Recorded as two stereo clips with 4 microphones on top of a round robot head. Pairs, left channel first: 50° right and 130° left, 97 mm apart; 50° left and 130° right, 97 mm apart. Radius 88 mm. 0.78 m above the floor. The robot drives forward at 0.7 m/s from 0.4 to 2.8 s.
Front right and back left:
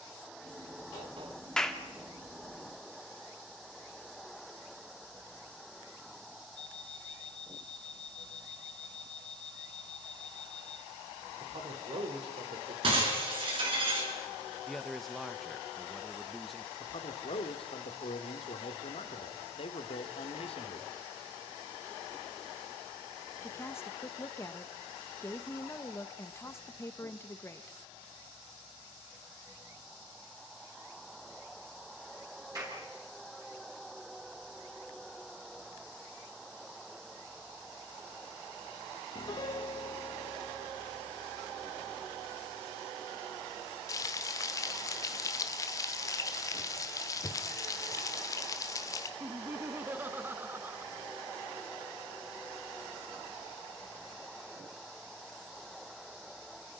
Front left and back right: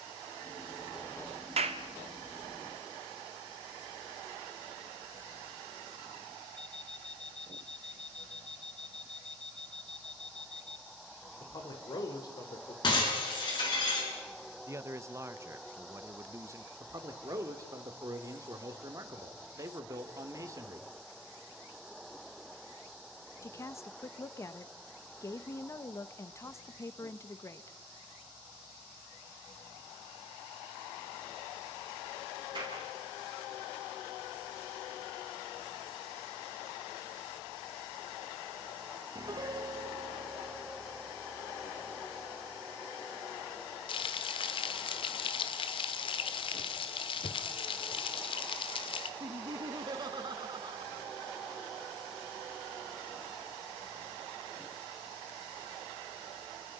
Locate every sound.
1.6 s a clap: 135° right, 1.4 m; by 1.8 s 140° right, 1.6 m
6.6 s an alarm clock: 35° right, 1.5 m
11.4 s a man speaking: 95° left, 3.5 m
12.8 s breaking glass: 90° left, 6 m
14.7 s a man speaking: 135° right, 0.8 m
16.8 s a man speaking: 75° right, 2 m
23.4 s a woman speaking: straight ahead, 1.1 m
32.5 s a clap: 175° right, 8 m
39.1 s a piano: 90° right, 0.9 m
43.9 s frying: 10° left, 1.0 m
49.2 s laughter: 165° right, 0.8 m